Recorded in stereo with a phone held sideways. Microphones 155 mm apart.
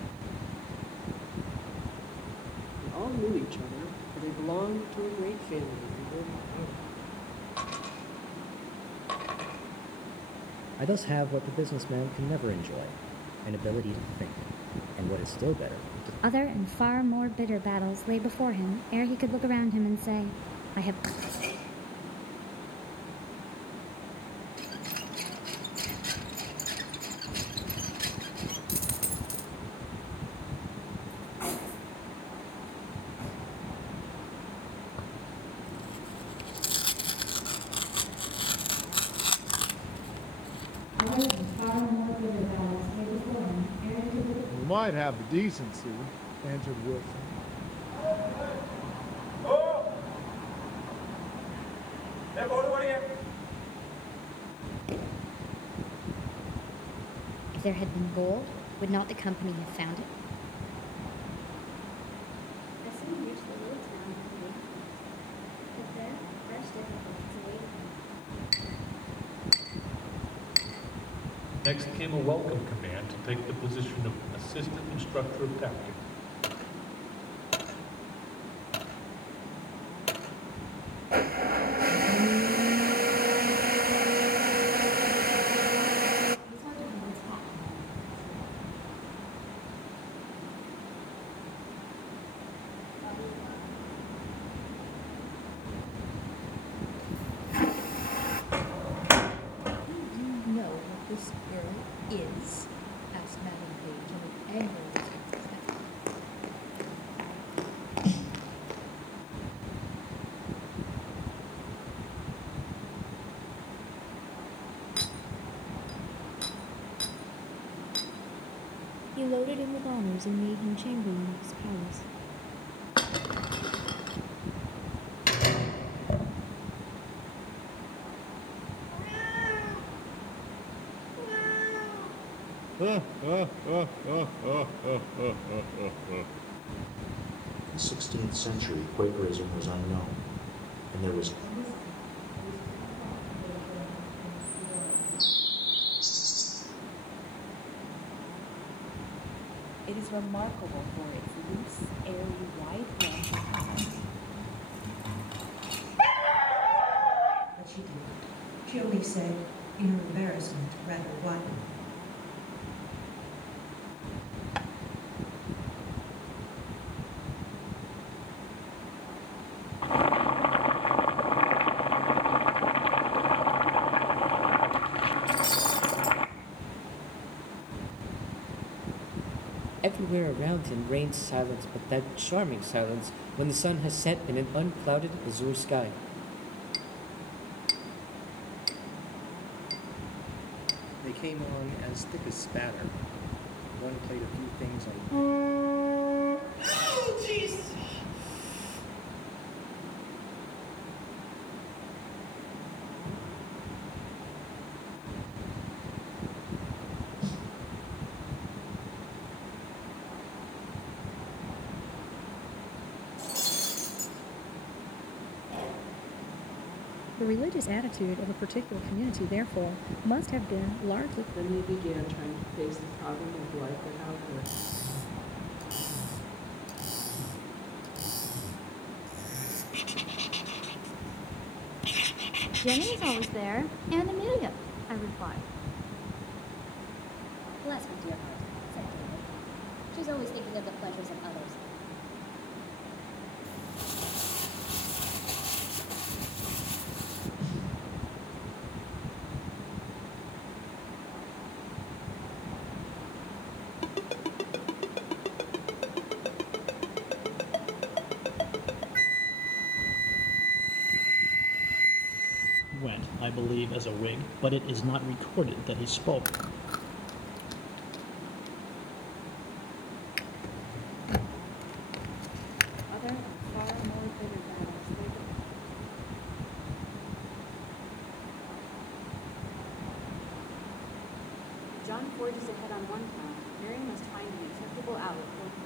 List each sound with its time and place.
2.8 s a woman speaking: 25° right (ahead or behind), 2.5 m; by 7.1 s 80° left, 3.5 m
7.6 s a dropped coin: 10° right (ahead or behind), 9.5 m
10.8 s a man speaking: 60° right (ahead or behind), 0.6 m
16.2 s a woman speaking: 75° right (ahead or behind), 0.6 m
21.0 s writing: 75° right (ahead or behind), 7 m
24.6 s a squeak: 70° right (ahead or behind), 1.1 m
28.7 s a dropped coin: 80° right, 1.9 m
31.1 s cutlery clinking: 15° left (ahead or behind), 6 m
35.0 s tearing paper: 35° left (ahead or behind), 1.0 m
41.0 s a woman speaking: 65° right (ahead or behind), 9 m
44.5 s a man speaking: centre (ahead or behind), 0.5 m
47.9 s a shout: centre (ahead or behind), 8 m
54.9 s a pop: 50° right (ahead or behind), 8.5 m
57.5 s a woman speaking: 60° left (ahead or behind), 1.3 m
62.8 s a woman speaking: 80° left, 4 m
68.5 s a clink: 20° right (ahead or behind), 2 m
71.6 s a man speaking: 5° left (ahead or behind), 4.5 m
76.4 s a clunk: 40° left (ahead or behind), 4.5 m
81.1 s a blender: 75° right (ahead or behind), 0.7 m
86.5 s a woman speaking: 35° right (ahead or behind), 10 m
93.0 s a toilet flushing: 65° left (ahead or behind), 1.7 m
98.5 s a door slam: 15° right (ahead or behind), 1.1 m
99.9 s a woman speaking: 65° left (ahead or behind), 1.9 m
104.6 s running footsteps: 75° right (ahead or behind), 3.5 m; by 108.8 s 50° right (ahead or behind), 6 m
108.0 s a snare drum: 50° left (ahead or behind), 1.2 m
115.0 s a clink: 10° left (ahead or behind), 1.9 m
119.2 s a woman speaking: 50° right (ahead or behind), 1.0 m
123.0 s breaking glass: 30° left (ahead or behind), 1.8 m
125.3 s a door slam: 60° left (ahead or behind), 2.5 m
128.9 s a cat meowing: 50° left (ahead or behind), 2 m
132.8 s laughter: 55° right (ahead or behind), 0.6 m
137.7 s a man speaking: 30° right (ahead or behind), 3.5 m
141.4 s a woman speaking: 60° right (ahead or behind), 7 m
144.4 s a bird: 75° left (ahead or behind), 6 m
149.9 s a woman speaking: 40° left (ahead or behind), 1.9 m
153.0 s a rattle: 35° right (ahead or behind), 5.5 m
156.0 s a dog barking: 45° left (ahead or behind), 1.2 m
157.6 s a woman speaking: 85° right, 7.5 m
161.5 s a cupboard door: 85° right, 9 m
164.6 s tapping: 5° right (ahead or behind), 1.2 m
169.8 s boiling: 35° left (ahead or behind), 0.8 m
175.3 s breaking glass: 30° left (ahead or behind), 1.9 m
179.8 s a man speaking: 50° right (ahead or behind), 1.3 m
186.7 s a clink: 25° right (ahead or behind), 0.8 m
191.0 s a man speaking: 75° left (ahead or behind), 1.7 m
195.1 s a flute: 50° left (ahead or behind), 2.5 m
196.5 s a shout: 55° right (ahead or behind), 7 m
203.1 s a cupboard door: 60° right (ahead or behind), 5.5 m
207.2 s a snare drum: 30° right (ahead or behind), 1.2 m
213.2 s breaking glass: 15° left (ahead or behind), 9.5 m
215.5 s knocking: 55° right (ahead or behind), 5 m
217.2 s a woman speaking: 65° left (ahead or behind), 0.5 m
221.3 s a woman speaking: centre (ahead or behind), 3.5 m
224.4 s cutlery clinking: 60° left (ahead or behind), 4 m
229.7 s writing: 45° left (ahead or behind), 0.8 m
232.6 s a woman speaking: 5° right (ahead or behind), 1.4 m
237.6 s a woman speaking: 25° left (ahead or behind), 2.5 m
243.4 s crumpling: 35° left (ahead or behind), 2.0 m
247.4 s a snare drum: 40° right (ahead or behind), 10 m
253.8 s a ringtone: 45° left (ahead or behind), 0.9 m
258.9 s a flute: 65° right (ahead or behind), 1.1 m
262.7 s a man speaking: 40° left (ahead or behind), 0.8 m
266.2 s chewing: 25° left (ahead or behind), 0.6 m
270.2 s a drawer: 80° left, 0.8 m
272.9 s a woman speaking: 70° left (ahead or behind), 2.5 m
281.7 s a woman speaking: 15° left (ahead or behind), 3.5 m